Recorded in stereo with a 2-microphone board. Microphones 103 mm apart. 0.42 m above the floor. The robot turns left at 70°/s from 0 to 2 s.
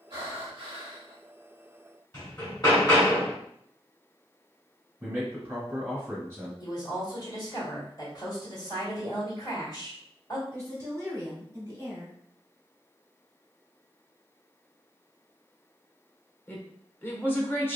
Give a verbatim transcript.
We make the proper offerings and... He was also to discover that close to the site of the L B crash, uh, there's a delirium in the air. It, it was a great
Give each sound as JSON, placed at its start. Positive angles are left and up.
{"t": 0.1, "sound": "breathing", "azimuth_deg": -60, "distance_m": 0.9}
{"t": 2.1, "sound": "hammering", "side_deg": 40, "distance_m": 1.7}
{"t": 5.0, "sound": "a man speaking", "side_deg": -20, "distance_m": 1.2}
{"t": 6.6, "sound": "a woman speaking", "side_deg": 45, "distance_m": 1.6}
{"t": 10.5, "sound": "a woman speaking", "side_deg": -30, "distance_m": 1.3}
{"t": 16.5, "sound": "a woman speaking", "side_deg": 20, "distance_m": 0.9}